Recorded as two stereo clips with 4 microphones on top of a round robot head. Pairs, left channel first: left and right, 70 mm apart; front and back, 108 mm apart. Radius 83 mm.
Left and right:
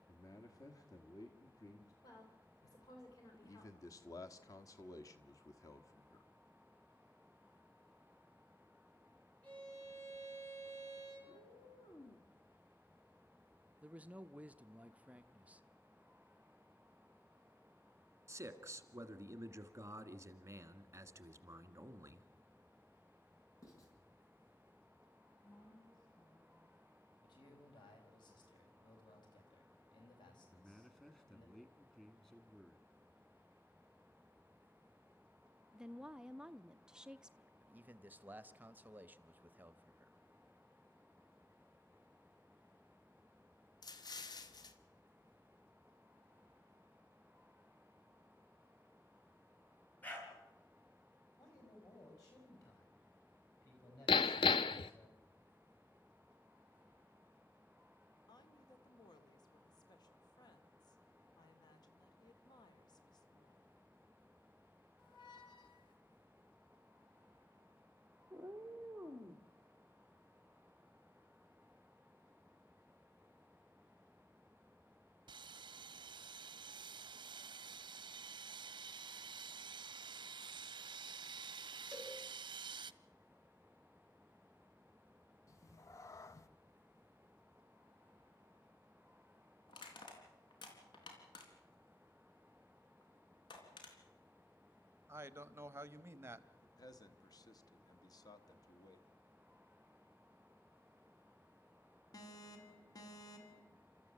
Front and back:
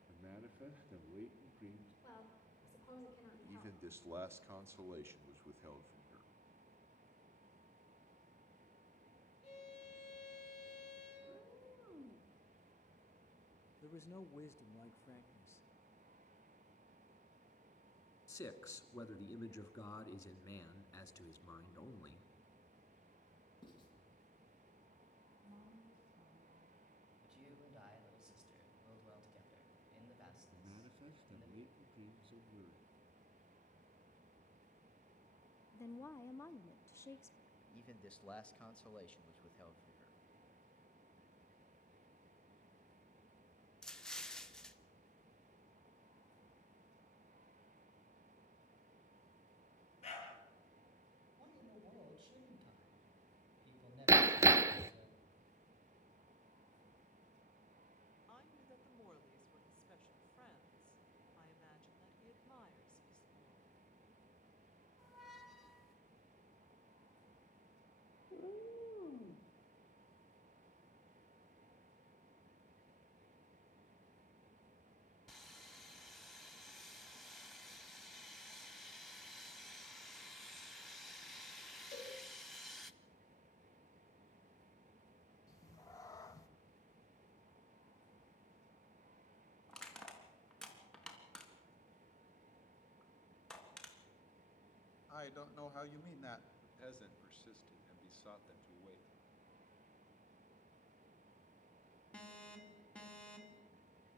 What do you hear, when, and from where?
0.1 s a man speaking: 110° left, 1.7 m
2.0 s a woman speaking: 65° left, 3.5 m
3.3 s a man speaking: 120° left, 1.4 m
9.4 s a violin: 25° left, 9 m
11.2 s a cat meowing: 110° left, 2.5 m
13.8 s a man speaking: 40° right, 0.7 m
18.3 s a man speaking: 50° right, 1.8 m
23.6 s writing: 50° left, 5 m
25.4 s a woman speaking: 140° left, 5.5 m
27.2 s a man speaking: 100° left, 4 m
30.5 s a man speaking: 170° left, 1.5 m
35.7 s a woman speaking: 25° right, 0.5 m
37.6 s a man speaking: 65° right, 1.0 m
43.8 s an explosion: 85° left, 1.6 m
50.0 s a dog barking: 25° left, 5.5 m
51.4 s a man speaking: 135° left, 5.5 m
54.1 s hammering: 120° left, 0.6 m
58.3 s a woman speaking: 85° left, 2 m
65.0 s a squeak: 95° left, 1.9 m
68.3 s a cat meowing: 10° right, 1.9 m
75.3 s sawing: 85° right, 0.6 m
81.9 s a cowbell: 10° left, 5 m
85.5 s a cat meowing: 55° left, 0.7 m
89.7 s crushing: 85° left, 3.5 m
95.1 s a man speaking: 50° right, 1.2 m
96.6 s a man speaking: 80° left, 1.4 m
102.1 s an alarm: 80° left, 3 m